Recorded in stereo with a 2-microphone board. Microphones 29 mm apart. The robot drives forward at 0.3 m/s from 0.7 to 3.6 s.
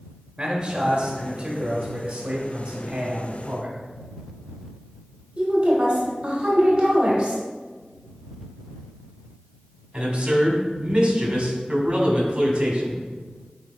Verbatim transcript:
Madame Chas and her two girls were to sleep on some hay on the floor. He will give us a hundred dollars. An absurd, mischievous, irrelevant flirtation.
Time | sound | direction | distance
0.4 | a man speaking | 30° right (ahead or behind) | 1.1 m
5.4 | a woman speaking | 20° right (ahead or behind) | 1.7 m
9.9 | a man speaking | 30° right (ahead or behind) | 1.8 m